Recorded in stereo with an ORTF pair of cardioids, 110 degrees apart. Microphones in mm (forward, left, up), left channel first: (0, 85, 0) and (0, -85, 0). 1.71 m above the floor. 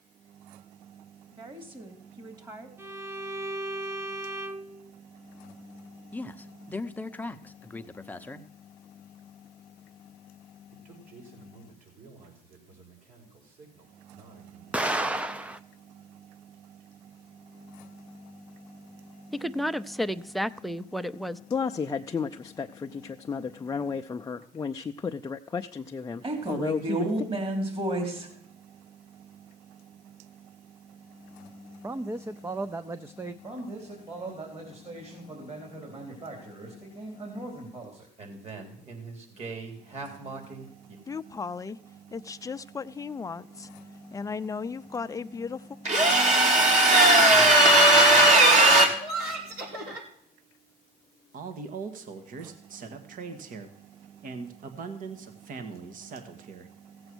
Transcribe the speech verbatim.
Very soon, he retired. Yes, there's their tracks, agreed the professor. It took Jason a moment to realize that it was a mechanical signal, not a... He could not have said exactly what it was. Blasi had too much respect for Dietrich's mother to run away from her when she put a direct question to him. Echoing the old man's voice. From this, it followed that legislation. From this, it followed that legislation for the benefit of manufacturers became a northern policy. And then, in his gay, half-mocking, "You, Polly, it's just what he wants, and I know you've got a beautiful." All the old soldiers set up trades here, and abundance of families settled here.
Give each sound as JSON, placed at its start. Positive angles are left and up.
{"t": 1.3, "sound": "a woman speaking", "azimuth_deg": -35, "distance_m": 3.0}
{"t": 2.8, "sound": "a violin", "azimuth_deg": -15, "distance_m": 1.0}
{"t": 6.1, "sound": "a man speaking", "azimuth_deg": 10, "distance_m": 0.8}
{"t": 10.7, "sound": "a man speaking", "azimuth_deg": -60, "distance_m": 5.5}
{"t": 14.7, "sound": "an explosion", "azimuth_deg": -5, "distance_m": 0.6}
{"t": 19.3, "sound": "a woman speaking", "azimuth_deg": 0, "distance_m": 0.5}
{"t": 21.5, "sound": "a woman speaking", "azimuth_deg": 20, "distance_m": 0.5}
{"t": 26.2, "sound": "a woman speaking", "azimuth_deg": -35, "distance_m": 3.5}
{"t": 31.8, "sound": "a man speaking", "azimuth_deg": -15, "distance_m": 0.6}
{"t": 33.4, "sound": "a man speaking", "azimuth_deg": -40, "distance_m": 4.0}
{"t": 38.2, "sound": "a man speaking", "azimuth_deg": -40, "distance_m": 3.5}
{"t": 41.1, "sound": "a woman speaking", "azimuth_deg": 20, "distance_m": 0.5}
{"t": 45.9, "sound": "a drill", "azimuth_deg": -50, "distance_m": 2.5}
{"t": 49.0, "sound": "laughter", "azimuth_deg": -70, "distance_m": 4.5}
{"t": 51.3, "sound": "a man speaking", "azimuth_deg": -60, "distance_m": 1.5}